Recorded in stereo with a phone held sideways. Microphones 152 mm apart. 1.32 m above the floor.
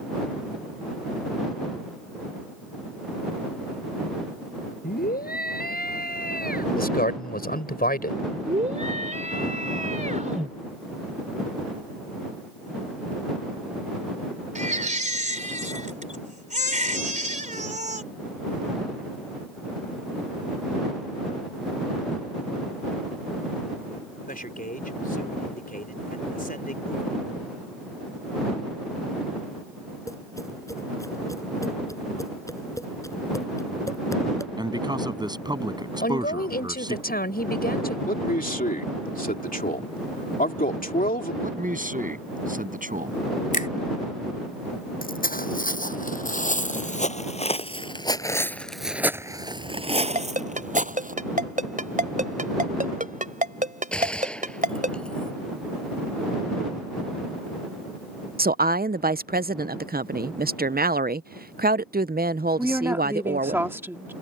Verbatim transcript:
This garden was undivided. Pressure gauge soon indicated an ascending movement. And because of this public exposure, on going into the town, he began to... Let me see, said the troll. I've got twelve. Let me see, said the troll. So I and the vice president of the company, Mister Mallory, crowded through the manhole to see why the ore... We are not leaving exhausted.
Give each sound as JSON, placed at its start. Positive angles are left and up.
{"t": 4.8, "sound": "a scream", "side_deg": 80}
{"t": 6.8, "sound": "a man speaking", "side_deg": 75}
{"t": 8.3, "sound": "a scream", "side_deg": -50}
{"t": 14.6, "sound": "a baby crying", "side_deg": -55}
{"t": 24.3, "sound": "a man speaking", "side_deg": 70}
{"t": 30.1, "sound": "tapping", "side_deg": 20}
{"t": 34.6, "sound": "a man speaking", "side_deg": -30}
{"t": 36.0, "sound": "a woman speaking", "side_deg": 85}
{"t": 38.1, "sound": "a man speaking", "side_deg": 65}
{"t": 41.4, "sound": "a man speaking", "side_deg": -60}
{"t": 43.5, "sound": "a finger snap", "side_deg": 60}
{"t": 45.0, "sound": "footsteps", "side_deg": 70}
{"t": 50.1, "sound": "a ringtone", "side_deg": -60}
{"t": 53.9, "sound": "a gunshot", "side_deg": 5}
{"t": 58.4, "sound": "a woman speaking", "side_deg": -80}
{"t": 62.6, "sound": "a woman speaking", "side_deg": -15}